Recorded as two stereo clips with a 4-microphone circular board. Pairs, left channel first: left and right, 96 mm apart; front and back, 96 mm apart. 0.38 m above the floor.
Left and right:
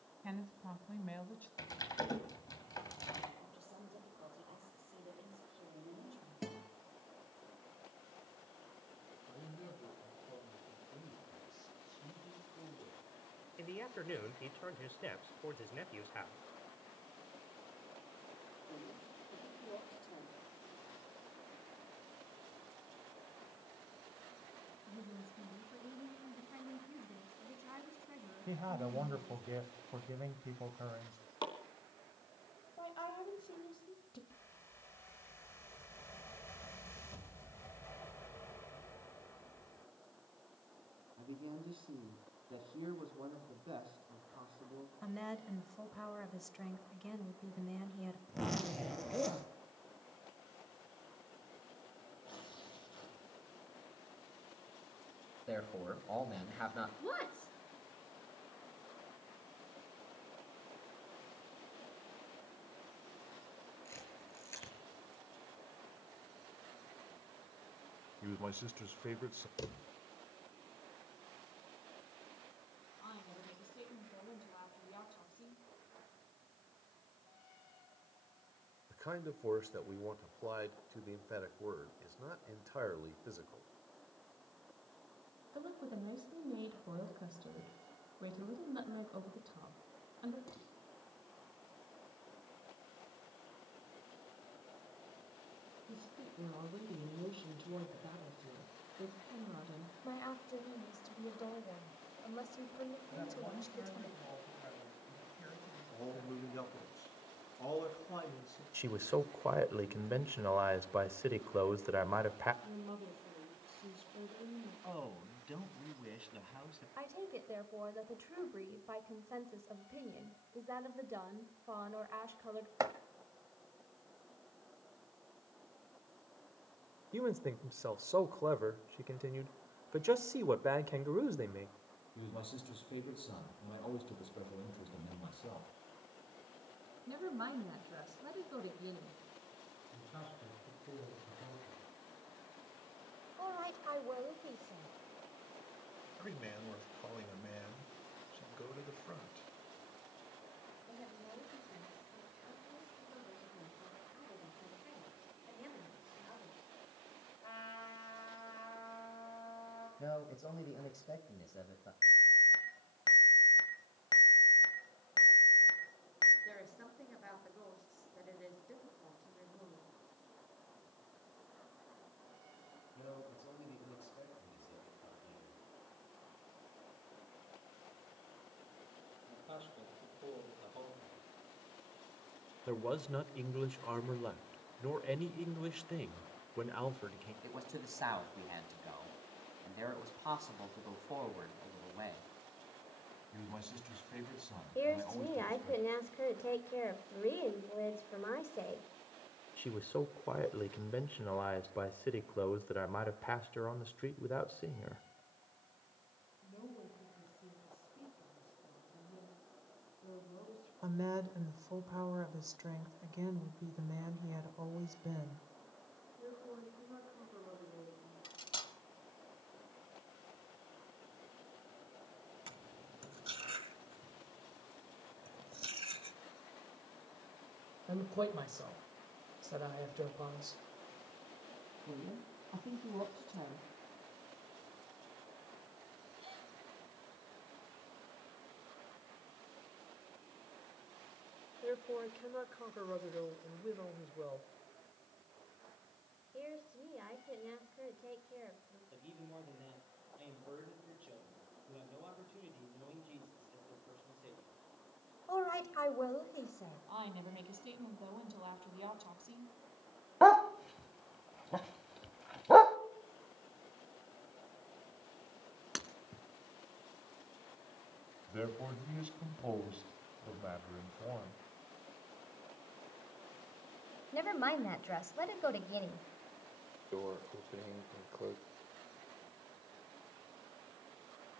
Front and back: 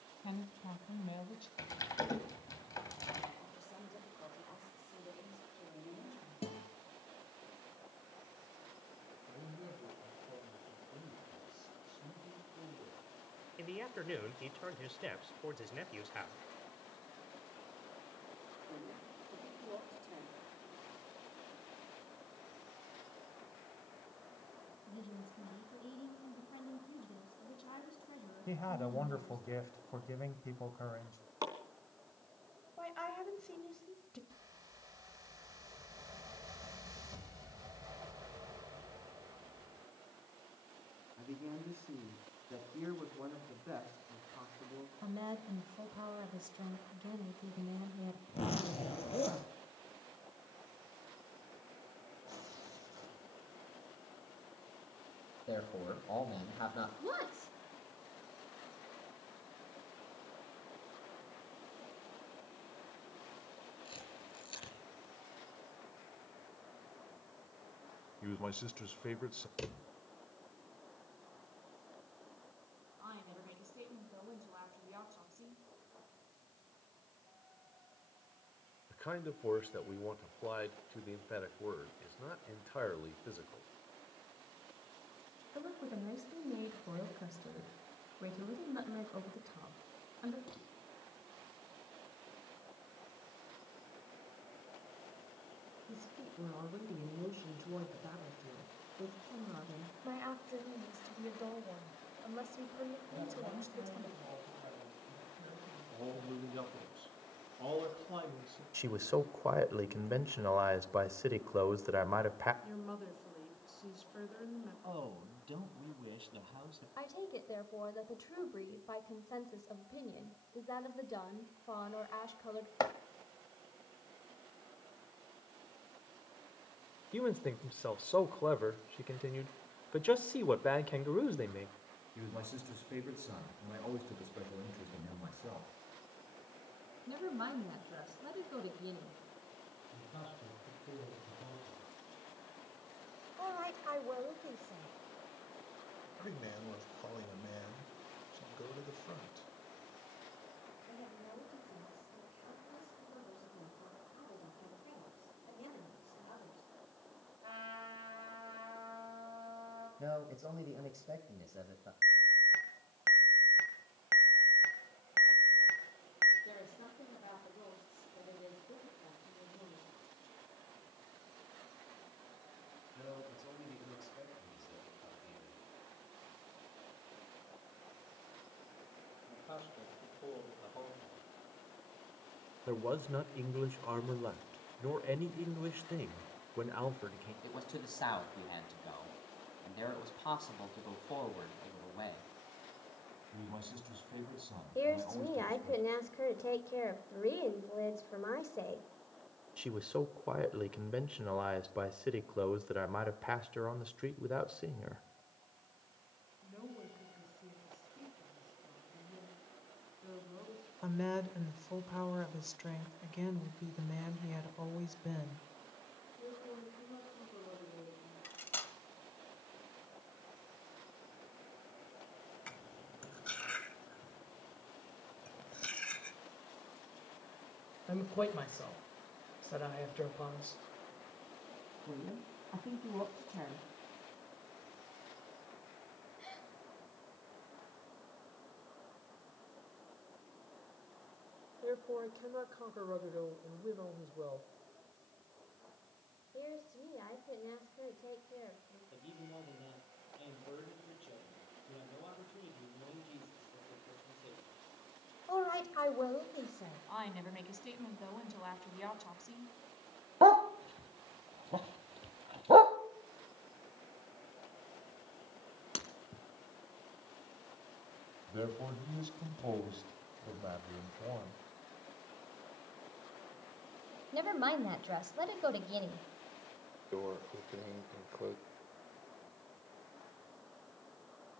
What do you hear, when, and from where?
0.2 s a woman speaking: 10° right, 2 m; by 1.5 s 20° left, 2 m
1.6 s typing on a keyboard: 45° left, 2.5 m
3.4 s a woman speaking: 80° right, 8 m
6.4 s a guitar: straight ahead, 3.5 m
9.3 s a man speaking: 140° left, 5 m
13.6 s a man speaking: 105° left, 1.0 m
18.7 s a woman speaking: 120° left, 6.5 m
24.9 s a woman speaking: 25° right, 3 m
28.5 s a man speaking: 50° right, 1.7 m
31.4 s chopping: 130° left, 3.5 m
32.8 s a woman speaking: 80° left, 1.7 m
34.3 s a whoosh: 145° left, 1.6 m
41.2 s a man speaking: 115° right, 3.5 m
45.0 s a woman speaking: straight behind, 1.4 m
48.3 s a zipper: 5° left, 4.5 m
52.2 s tearing paper: 130° left, 5.5 m
55.5 s a man speaking: straight ahead, 2 m
57.0 s a woman speaking: 160° left, 1.0 m
63.9 s a camera shutter: 30° left, 6.5 m
68.2 s a man speaking: 60° right, 0.9 m
69.6 s a drawer: 80° left, 0.6 m
73.0 s a woman speaking: 125° left, 4 m
78.9 s a man speaking: 60° right, 1.0 m
85.5 s a woman speaking: 125° right, 4.5 m
90.5 s dishes clattering: 35° left, 6.5 m
95.9 s a woman speaking: 120° right, 4.5 m
100.0 s a woman speaking: 130° left, 2 m
103.1 s a woman speaking: 165° left, 7.5 m
105.9 s a man speaking: 145° left, 4 m
108.7 s a man speaking: 140° right, 1.0 m
112.6 s a woman speaking: 90° right, 4.5 m
114.8 s a man speaking: 165° right, 2.5 m
117.0 s a woman speaking: 35° right, 1.8 m
122.8 s chopping: 40° right, 1.2 m
127.1 s a man speaking: 60° right, 0.9 m
132.2 s a man speaking: 115° left, 5.5 m
137.1 s a woman speaking: 135° right, 4 m
139.9 s a man speaking: 10° left, 6.5 m
143.4 s a woman speaking: 130° right, 1.3 m
146.2 s a man speaking: 20° left, 1.7 m
150.9 s a woman speaking: 10° right, 7 m
157.4 s a trumpet: 140° left, 6.5 m
160.0 s a man speaking: 135° left, 1.8 m
162.0 s an alarm: 125° left, 1.9 m
166.4 s a woman speaking: straight ahead, 5 m
172.9 s a man speaking: 90° left, 8.5 m
179.3 s a man speaking: 60° right, 9 m
182.7 s a man speaking: 165° right, 1.2 m
187.4 s a man speaking: 35° right, 2.5 m
193.3 s a man speaking: 170° right, 3 m
194.8 s a woman speaking: 40° left, 1.6 m
199.6 s a man speaking: 120° left, 0.8 m
206.4 s a woman speaking: 90° left, 5 m
210.8 s a woman speaking: 90° right, 1.4 m
216.2 s a man speaking: 25° right, 5 m
218.2 s cutlery clinking: 65° left, 1.2 m
222.5 s cutlery clinking: 75° right, 1.1 m
227.9 s a man speaking: 70° right, 1.7 m
231.9 s a woman speaking: 110° right, 2.5 m
236.2 s a gasp: 80° right, 2.5 m
241.6 s a man speaking: 165° right, 1.2 m
246.3 s a woman speaking: 15° right, 1.7 m
248.9 s a man speaking: 10° right, 7.5 m
255.3 s a woman speaking: 40° left, 1.7 m
256.9 s a woman speaking: 85° right, 3 m
260.2 s a dog barking: 175° right, 0.7 m
265.8 s breaking glass: straight ahead, 1.7 m
268.3 s a man speaking: 165° right, 2.5 m
274.1 s a woman speaking: 150° left, 1.5 m
276.9 s a microwave: 135° right, 0.8 m